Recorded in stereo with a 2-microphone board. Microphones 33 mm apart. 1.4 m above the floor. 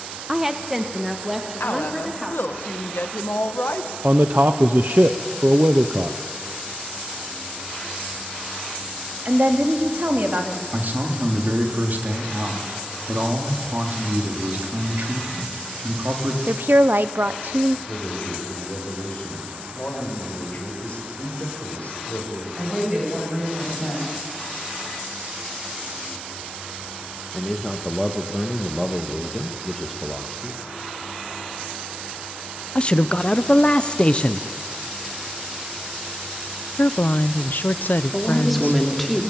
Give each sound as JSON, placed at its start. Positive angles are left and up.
{"t": 0.3, "sound": "a woman speaking", "side_deg": -15, "distance_m": 0.9}
{"t": 1.6, "sound": "a woman speaking", "side_deg": 75, "distance_m": 1.5}
{"t": 4.0, "sound": "a man speaking", "side_deg": -60, "distance_m": 0.7}
{"t": 9.2, "sound": "a woman speaking", "side_deg": -55, "distance_m": 2.0}
{"t": 10.7, "sound": "a man speaking", "side_deg": -60, "distance_m": 2.5}
{"t": 16.5, "sound": "a woman speaking", "side_deg": -70, "distance_m": 0.6}
{"t": 17.9, "sound": "a man speaking", "side_deg": 40, "distance_m": 5.0}
{"t": 22.6, "sound": "a woman speaking", "side_deg": -30, "distance_m": 7.0}
{"t": 27.3, "sound": "a man speaking", "side_deg": 0, "distance_m": 1.0}
{"t": 32.8, "sound": "a man speaking", "side_deg": 30, "distance_m": 0.6}
{"t": 36.8, "sound": "a woman speaking", "side_deg": 65, "distance_m": 0.5}
{"t": 38.1, "sound": "a woman speaking", "side_deg": 0, "distance_m": 3.0}